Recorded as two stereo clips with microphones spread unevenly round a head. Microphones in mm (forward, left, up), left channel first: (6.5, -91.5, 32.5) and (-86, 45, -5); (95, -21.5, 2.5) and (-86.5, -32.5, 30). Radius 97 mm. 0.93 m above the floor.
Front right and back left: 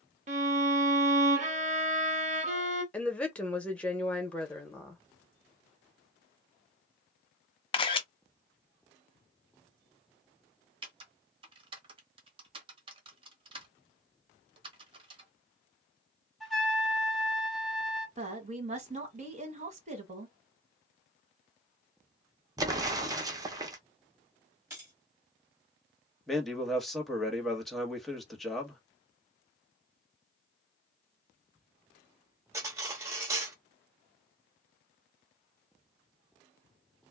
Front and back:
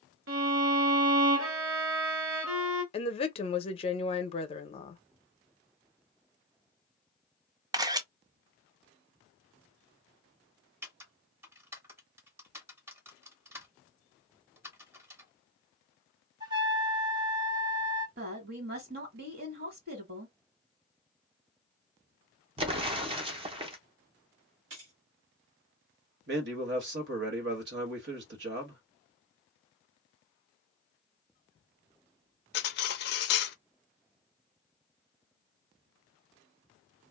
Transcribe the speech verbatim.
And the victim was a genuine brother-in-law. But we must not be inhospitable. Mandy will have supper ready by the time we finish the job.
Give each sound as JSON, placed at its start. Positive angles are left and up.
{"t": 0.3, "sound": "a violin", "azimuth_deg": 165, "distance_m": 1.0}
{"t": 2.9, "sound": "a woman speaking", "azimuth_deg": 40, "distance_m": 0.6}
{"t": 7.7, "sound": "a camera shutter", "azimuth_deg": -110, "distance_m": 0.5}
{"t": 10.8, "sound": "typing on a keyboard", "azimuth_deg": 100, "distance_m": 0.7}
{"t": 16.4, "sound": "a trumpet", "azimuth_deg": -130, "distance_m": 0.9}
{"t": 18.2, "sound": "a woman speaking", "azimuth_deg": 145, "distance_m": 1.5}
{"t": 22.6, "sound": "an explosion", "azimuth_deg": 130, "distance_m": 0.7}
{"t": 24.7, "sound": "keys jangling", "azimuth_deg": -160, "distance_m": 1.6}
{"t": 26.3, "sound": "a man speaking", "azimuth_deg": -150, "distance_m": 1.3}
{"t": 32.5, "sound": "cutlery clinking", "azimuth_deg": 45, "distance_m": 0.5}